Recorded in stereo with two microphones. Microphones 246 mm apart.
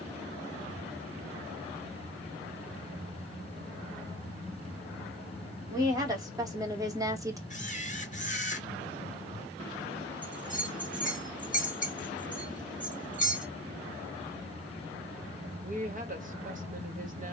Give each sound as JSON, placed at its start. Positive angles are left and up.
{"t": 5.7, "sound": "a woman speaking", "side_deg": -15, "distance_m": 1.7}
{"t": 7.5, "sound": "a camera shutter", "side_deg": 30, "distance_m": 0.9}
{"t": 10.2, "sound": "a bell", "side_deg": 35, "distance_m": 0.6}
{"t": 15.6, "sound": "a woman speaking", "side_deg": -30, "distance_m": 1.1}